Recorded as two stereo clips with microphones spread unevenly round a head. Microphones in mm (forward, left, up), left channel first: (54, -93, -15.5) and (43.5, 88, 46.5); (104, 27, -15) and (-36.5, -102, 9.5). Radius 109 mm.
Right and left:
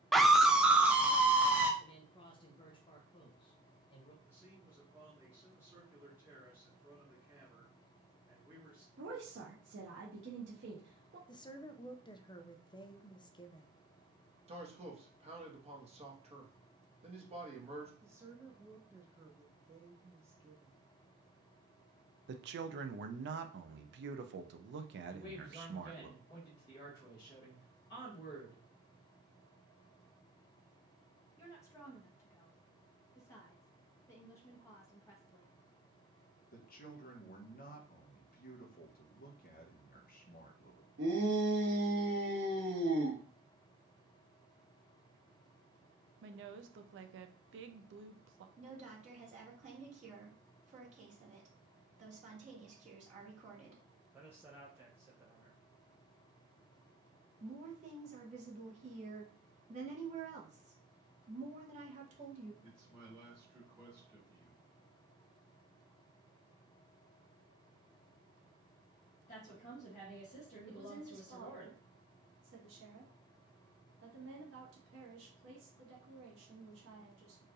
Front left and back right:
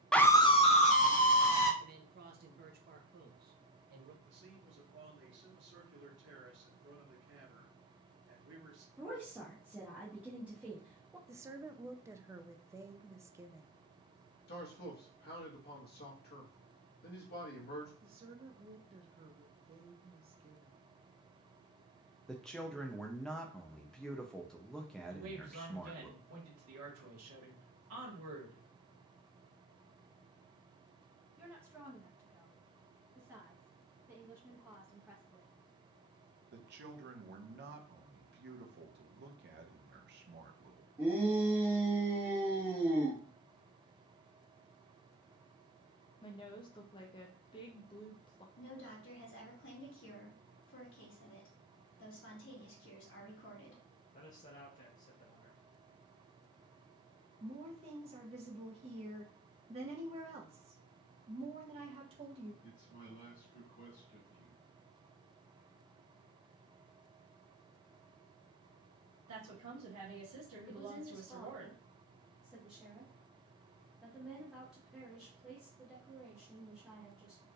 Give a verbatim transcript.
Men crossed in Birch Park Pools. The scene was upon the semicircular terrace in front of the canter, and we were... Roysart, said I, beginning to feed. Well, the servant looked at her with vague misgiving. Tar's hoofs pounded upon the soft turf. Then his body emerged. The servant looked at her with vague misgiving. The children were not only beautiful to look at in their smart look. The pointed to the archway, shouting, "Onward!" You're not strong enough to go. Besides, the Englishman paused impressively. The children were not only beautiful to look at in their smart little... Ooh! My nose looked like a big blue plum. No doctor has ever claimed a cure for a case of it, though spontaneous cures are recorded. Let us set out then, said the owner. More things are visible here than anywhere else. More than I have told you. It's my last request of you. That's what comes of having a sister who belongs to a sorority, said the sheriff. That the men about to perish placed the declaration which I have just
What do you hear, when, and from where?
0.1 s a scream: 30° right, 0.6 m; by 1.7 s 5° left, 1.6 m
1.8 s a man speaking: 110° right, 0.8 m
4.2 s a man speaking: straight behind, 1.5 m
9.0 s a woman speaking: 135° left, 0.8 m
11.3 s a woman speaking: 60° right, 0.5 m
14.5 s a man speaking: 30° left, 1.4 m
18.0 s a woman speaking: 160° right, 0.5 m
22.3 s a man speaking: 120° left, 0.5 m
25.1 s a man speaking: 155° right, 1.6 m
31.4 s a woman speaking: 55° right, 1.0 m
36.5 s a man speaking: 105° right, 1.0 m
41.0 s a shout: 140° left, 1.2 m
46.2 s a woman speaking: 90° left, 0.6 m
48.6 s a woman speaking: 40° left, 1.9 m
54.1 s a man speaking: 5° left, 0.8 m
57.4 s a woman speaking: 160° left, 0.9 m
62.6 s a man speaking: 15° left, 1.7 m
69.3 s a woman speaking: 135° right, 1.6 m
70.7 s a woman speaking: 130° left, 1.3 m